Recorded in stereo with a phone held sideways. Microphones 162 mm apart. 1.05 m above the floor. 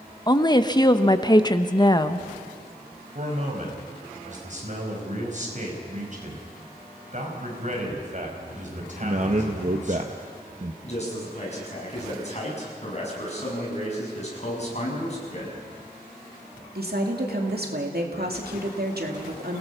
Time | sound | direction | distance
0.3 | a woman speaking | 25° left (ahead or behind) | 1.0 m
3.1 | a man speaking | 50° right (ahead or behind) | 5.5 m
9.0 | a man speaking | 50° right (ahead or behind) | 1.0 m
10.8 | a man speaking | 45° left (ahead or behind) | 7.5 m
16.8 | a woman speaking | 75° right (ahead or behind) | 2.5 m